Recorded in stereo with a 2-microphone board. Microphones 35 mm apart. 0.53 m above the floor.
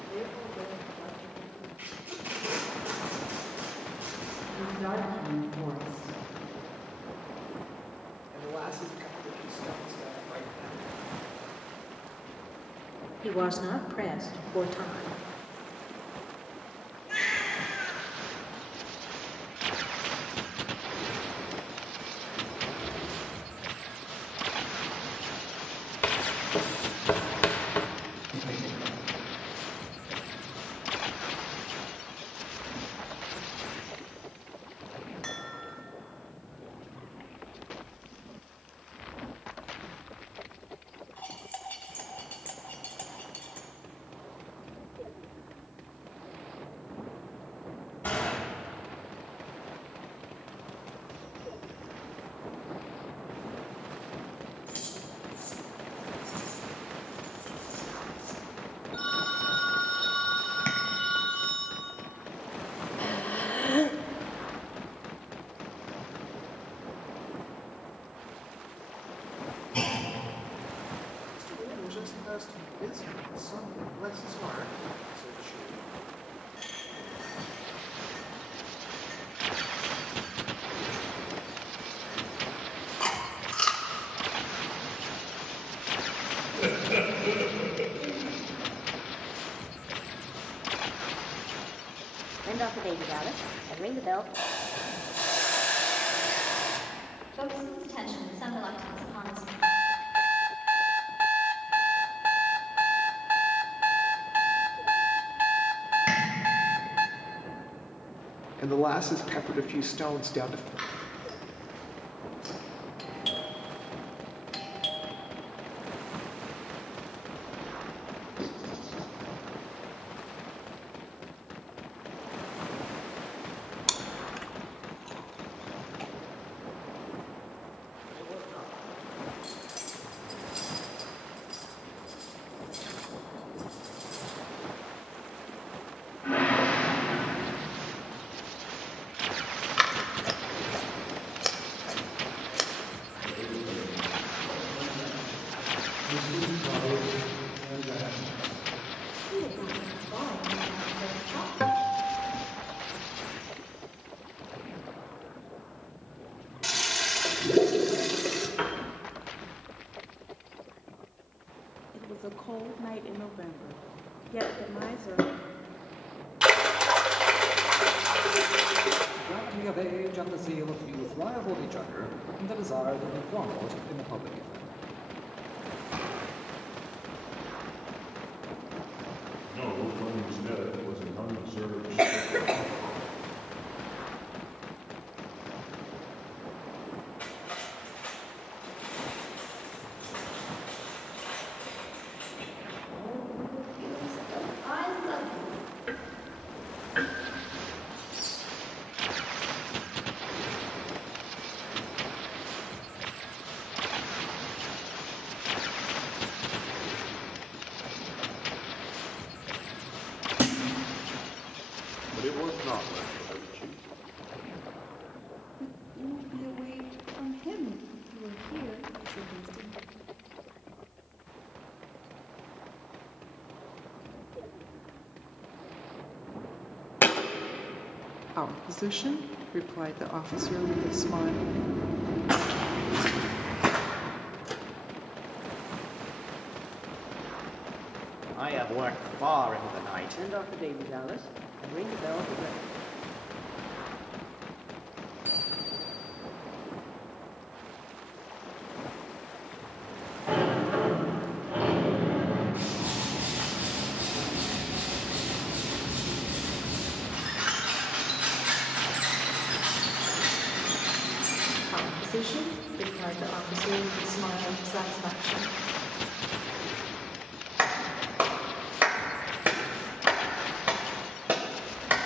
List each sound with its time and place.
0.1 s a woman speaking: 35° left (ahead or behind), 1.9 m; by 1.7 s 60° left (ahead or behind), 2.5 m
1.8 s tape being pulled: 80° right, 3 m
4.5 s a woman speaking: 70° right (ahead or behind), 5.5 m
8.3 s a woman speaking: 45° right (ahead or behind), 3 m
13.2 s a woman speaking: 20° left (ahead or behind), 1.1 m
17.1 s a baby crying: 20° left (ahead or behind), 3 m
22.5 s a cupboard door: 35° left (ahead or behind), 1.4 m
26.0 s writing: 75° left (ahead or behind), 0.9 m
28.3 s laughter: 5° left (ahead or behind), 7.5 m
35.2 s a chime: 20° left (ahead or behind), 1.3 m
41.2 s cutlery clinking: 65° left (ahead or behind), 1.8 m
48.0 s a gunshot: 60° left (ahead or behind), 3.5 m
54.7 s keys jangling: 65° left (ahead or behind), 2.5 m
58.9 s a phone ringing: 30° left (ahead or behind), 5.5 m
60.7 s tapping: 85° left, 1.1 m
63.0 s breathing: 55° left (ahead or behind), 0.5 m
69.7 s a clunk: 35° left (ahead or behind), 3.5 m
71.3 s a man speaking: 35° right (ahead or behind), 2.0 m
76.6 s a clink: 15° left (ahead or behind), 5 m
83.0 s chewing: 35° left (ahead or behind), 1.7 m
86.5 s laughter: 70° right (ahead or behind), 3 m
92.5 s a woman speaking: 25° right (ahead or behind), 0.9 m
94.3 s a hiss: 70° left (ahead or behind), 1.5 m
97.4 s a woman speaking: 35° left (ahead or behind), 5.5 m
99.6 s an alarm clock: 70° right (ahead or behind), 0.7 m
106.1 s tapping: 60° right (ahead or behind), 5.5 m
108.6 s a woman speaking: 40° left (ahead or behind), 1.2 m
110.8 s scissors: 30° right (ahead or behind), 5.5 m
113.0 s a doorbell: centre (ahead or behind), 1.3 m
118.4 s writing: 35° right (ahead or behind), 2 m
123.9 s chewing: 10° left (ahead or behind), 0.5 m
128.1 s a man speaking: 25° right (ahead or behind), 4 m
129.4 s keys jangling: 15° right (ahead or behind), 2.5 m
136.2 s a whoosh: 65° left (ahead or behind), 2.5 m
139.8 s scissors: 5° right (ahead or behind), 1.0 m
143.1 s a man speaking: 45° right (ahead or behind), 5.5 m
146.1 s a man speaking: 50° right (ahead or behind), 5 m
149.3 s a woman speaking: 45° left (ahead or behind), 2.5 m
151.6 s a guitar: 25° left (ahead or behind), 0.7 m
156.6 s a toilet flushing: centre (ahead or behind), 1.3 m
158.6 s a piano: 25° right (ahead or behind), 1.5 m
161.9 s a woman speaking: 35° left (ahead or behind), 0.8 m
164.4 s footsteps: 45° left (ahead or behind), 1.1 m
166.4 s a splash: 20° right (ahead or behind), 0.7 m
169.2 s a man speaking: 5° right (ahead or behind), 1.2 m
175.9 s a gunshot: 55° right (ahead or behind), 0.5 m
179.5 s a man speaking: 35° right (ahead or behind), 4 m
182.0 s a cough: 35° right (ahead or behind), 1.1 m
187.2 s cutlery clinking: 50° left (ahead or behind), 4 m
192.9 s a woman speaking: 20° right (ahead or behind), 7 m
195.9 s ticking: 20° right (ahead or behind), 1.1 m
198.0 s a squeak: 70° right (ahead or behind), 4 m
210.4 s a thud: 70° right (ahead or behind), 1.6 m
212.2 s a man speaking: 25° left (ahead or behind), 1.0 m
215.6 s a woman speaking: 20° right (ahead or behind), 1.1 m
220.6 s a whoosh: 15° right (ahead or behind), 4 m
227.0 s a thud: 75° left (ahead or behind), 0.8 m
228.3 s a woman speaking: 20° right (ahead or behind), 0.6 m
230.3 s a sliding door: 15° right (ahead or behind), 1.1 m
232.3 s footsteps: 35° right (ahead or behind), 3 m; by 233.9 s 25° right (ahead or behind), 2 m
234.4 s a microwave: 5° right (ahead or behind), 0.9 m
238.3 s a man speaking: 40° right (ahead or behind), 0.9 m
240.2 s a woman speaking: 30° right (ahead or behind), 0.8 m
245.2 s a bicycle bell: 75° right (ahead or behind), 7 m
250.3 s a sliding door: 75° right (ahead or behind), 7 m
252.5 s a whoosh: 85° right, 6.5 m
257.1 s a squeak: 55° right (ahead or behind), 6 m
261.7 s a woman speaking: 30° left (ahead or behind), 1.8 m
267.6 s a clap: 60° right (ahead or behind), 1.8 m